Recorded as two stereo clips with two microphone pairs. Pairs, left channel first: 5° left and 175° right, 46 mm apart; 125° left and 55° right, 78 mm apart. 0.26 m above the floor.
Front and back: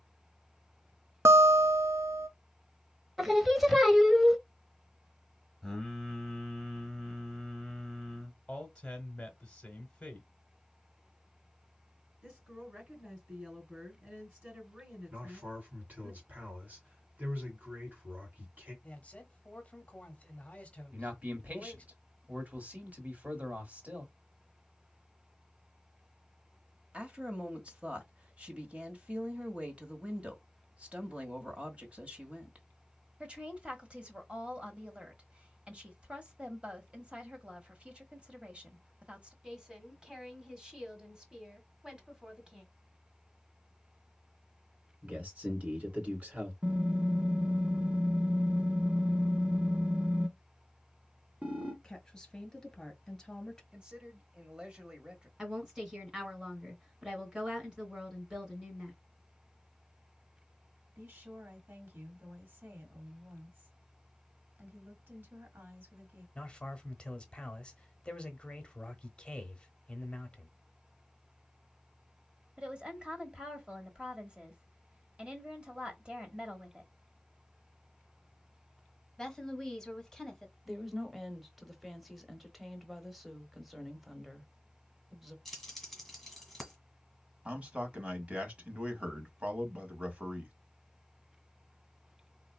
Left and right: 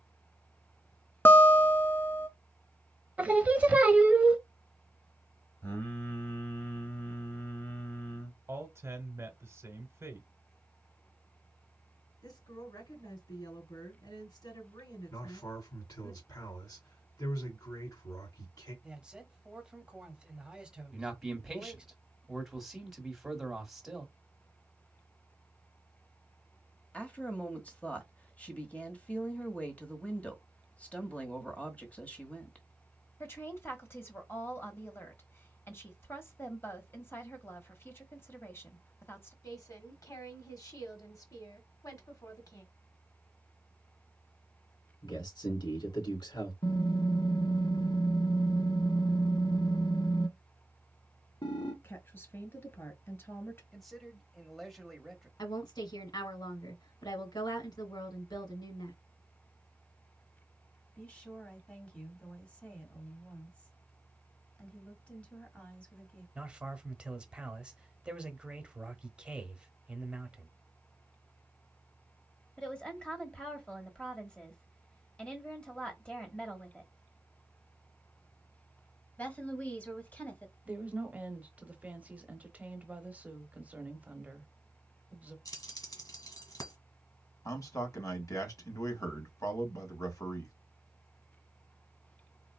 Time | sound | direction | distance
1.2 | a guitar | straight behind | 0.5 m
3.2 | singing | 95° right | 0.8 m
5.6 | singing | 100° left | 1.7 m
8.5 | a man speaking | 50° right | 1.0 m
12.2 | a woman speaking | 120° left | 3 m
15.1 | a man speaking | 140° left | 2.5 m
18.8 | a man speaking | 10° left | 1.0 m
20.9 | a man speaking | 145° right | 1.5 m
26.9 | a woman speaking | 170° left | 1.4 m
33.2 | a woman speaking | 145° left | 1.3 m
39.4 | a woman speaking | 115° left | 1.3 m
45.0 | a man speaking | 125° left | 2.5 m
46.6 | typing on a keyboard | 125° left | 1.2 m
51.8 | a woman speaking | 85° left | 1.8 m
53.7 | a man speaking | 160° right | 1.1 m
55.4 | a woman speaking | 115° left | 2 m
61.0 | a woman speaking | 175° right | 1.9 m
66.3 | a man speaking | straight ahead | 0.9 m
72.6 | a woman speaking | 175° left | 1.4 m
79.2 | a woman speaking | 85° left | 1.5 m
80.7 | a woman speaking | 85° right | 0.9 m
85.5 | keys jangling | 100° left | 1.9 m
87.5 | a man speaking | 135° left | 1.5 m